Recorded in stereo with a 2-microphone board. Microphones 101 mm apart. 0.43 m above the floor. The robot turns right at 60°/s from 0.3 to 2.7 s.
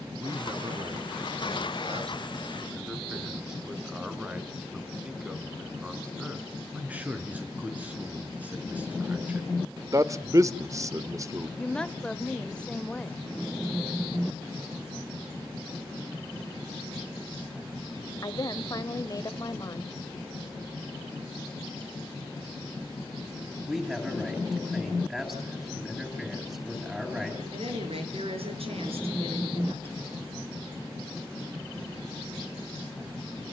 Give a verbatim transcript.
We have a right to interfere with our rights to any government on earth. I'm sure he's a good soul, said Mister Cratchit. That's business, said Miss Hoop. You must love me in the same way. I then finally made up my mind. We have a right to claim abstinence from interference with our rights. At any rate, there is a chance to win.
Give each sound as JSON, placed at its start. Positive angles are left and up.
{"t": 0.2, "sound": "a man speaking", "azimuth_deg": -150, "distance_m": 3.5}
{"t": 6.7, "sound": "a man speaking", "side_deg": -15, "distance_m": 4.5}
{"t": 9.9, "sound": "a man speaking", "side_deg": -35, "distance_m": 1.0}
{"t": 11.6, "sound": "a woman speaking", "side_deg": 10, "distance_m": 1.5}
{"t": 18.2, "sound": "a woman speaking", "side_deg": 40, "distance_m": 1.4}
{"t": 23.7, "sound": "a man speaking", "side_deg": -5, "distance_m": 8.0}
{"t": 27.5, "sound": "a woman speaking", "side_deg": -75, "distance_m": 6.0}